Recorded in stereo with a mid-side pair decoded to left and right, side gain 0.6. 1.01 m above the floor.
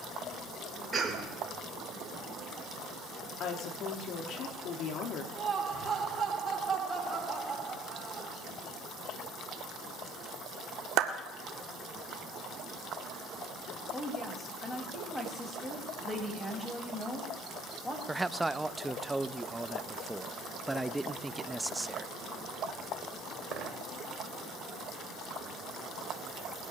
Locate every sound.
0.9 s a cough: 25° right, 4 m
3.4 s a woman speaking: 60° left, 2.0 m
5.3 s laughter: 30° right, 7 m
11.0 s a clap: 65° right, 1.8 m
13.9 s a woman speaking: 5° left, 5.5 m
18.1 s a man speaking: 10° right, 0.7 m
23.5 s a dropped coin: 55° right, 1.6 m